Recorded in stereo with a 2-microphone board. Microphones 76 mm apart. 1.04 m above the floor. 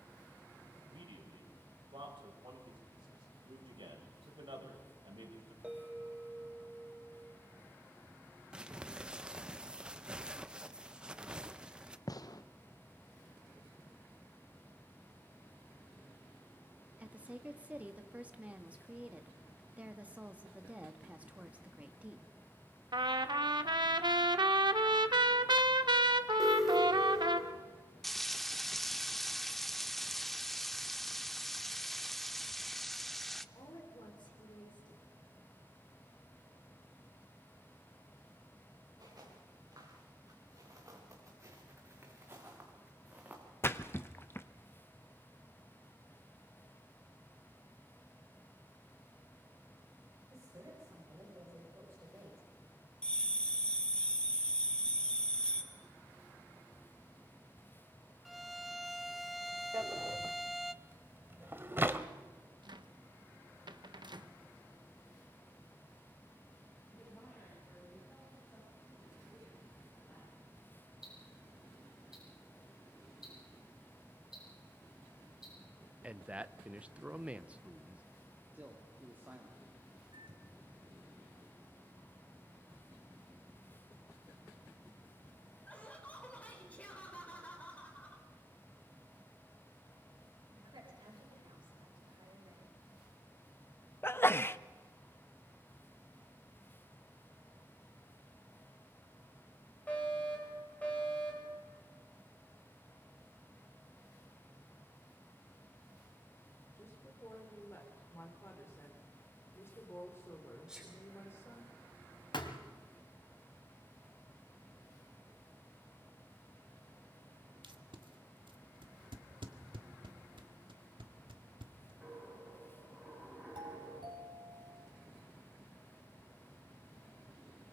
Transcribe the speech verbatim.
Immediately, Bob took one of its pieces, moved again, took another, and made it to At the sacred city, the first man was created. There the souls of the dead passed towards the great deep. And that finished the romance. Still, he was silent. Oh my God! That's everything else. Before you left, my father said, Mister Bolsover, is he my son?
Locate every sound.
0.9 s a man speaking: 85° right, 6 m
5.6 s a bell: 20° right (ahead or behind), 3 m
8.5 s crumpling: 10° right (ahead or behind), 0.7 m
12.1 s a gunshot: 50° left (ahead or behind), 0.6 m
17.0 s a woman speaking: 15° right (ahead or behind), 1.5 m
22.9 s a trumpet: 65° right (ahead or behind), 1.1 m
26.4 s an alarm: 5° right (ahead or behind), 3 m
28.0 s frying: centre (ahead or behind), 0.7 m
33.5 s a woman speaking: 70° left (ahead or behind), 4 m
39.0 s footsteps: 50° right (ahead or behind), 7.5 m; by 43.4 s 15° right (ahead or behind), 4.5 m
43.6 s a splash: 30° left (ahead or behind), 0.9 m
50.3 s a woman speaking: 35° right (ahead or behind), 5 m
53.0 s a bell: 10° left (ahead or behind), 1.7 m
58.2 s a violin: centre (ahead or behind), 0.6 m
59.7 s a drawer: 30° right (ahead or behind), 1.1 m
62.6 s a cupboard door: 65° right (ahead or behind), 0.8 m
66.9 s a woman speaking: 20° left (ahead or behind), 9 m
71.0 s ticking: 5° right (ahead or behind), 8.5 m
76.0 s a man speaking: 15° right (ahead or behind), 0.7 m
78.5 s a man speaking: 20° right (ahead or behind), 2.0 m
80.1 s a microwave: 85° right, 5 m
85.7 s laughter: 20° left (ahead or behind), 4 m
90.5 s a woman speaking: 80° right, 5.5 m
94.0 s a sneeze: 30° left (ahead or behind), 0.8 m
99.9 s a fire alarm: 20° left (ahead or behind), 8 m
106.8 s a woman speaking: 30° left (ahead or behind), 3 m
110.7 s a sneeze: 10° right (ahead or behind), 3 m
112.3 s a thud: 70° left (ahead or behind), 1.9 m
117.6 s tape being pulled: 80° right, 1.5 m
122.0 s a dropped coin: 10° right (ahead or behind), 10 m
123.5 s a doorbell: 70° right (ahead or behind), 4.5 m